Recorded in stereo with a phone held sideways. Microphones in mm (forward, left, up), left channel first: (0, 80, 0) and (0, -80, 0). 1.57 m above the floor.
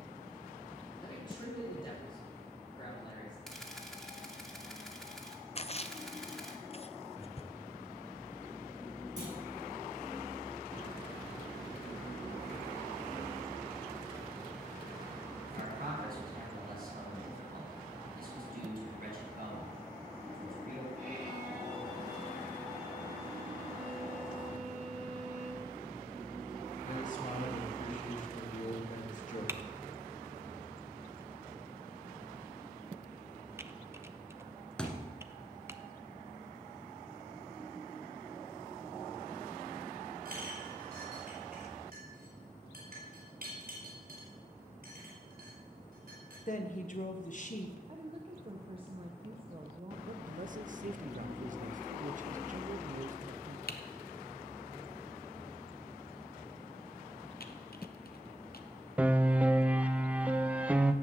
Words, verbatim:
Look at tripping the devils. Gravel areas. Our progress was nevertheless slow and difficult. This was due to the wretched bow, which was real. Very smart and appreciated for the old man's joy. Then he drove the sheep. I've been looking for a person like you for a long time. Unless it's safety valve business, which is generally used for people.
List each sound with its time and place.
1.0 s a man speaking: 30° left (ahead or behind), 3.5 m
3.5 s a camera shutter: 5° left (ahead or behind), 2 m
5.5 s a splash: 40° left (ahead or behind), 0.5 m
9.2 s a clunk: 50° right (ahead or behind), 7 m
15.4 s a man speaking: 60° right (ahead or behind), 8 m
21.0 s a violin: 50° right (ahead or behind), 6.5 m
26.8 s a man speaking: 50° left (ahead or behind), 2.5 m
29.5 s typing on a keyboard: 15° right (ahead or behind), 0.6 m
34.8 s a thud: 5° left (ahead or behind), 1.6 m
40.2 s a clink: 65° right (ahead or behind), 5.5 m
46.5 s a woman speaking: 50° left (ahead or behind), 1.2 m
47.9 s a woman speaking: 35° right (ahead or behind), 1.1 m
50.1 s a man speaking: 55° right (ahead or behind), 0.9 m
53.7 s typing on a keyboard: 70° left (ahead or behind), 0.9 m
59.0 s a piano: 10° right (ahead or behind), 0.7 m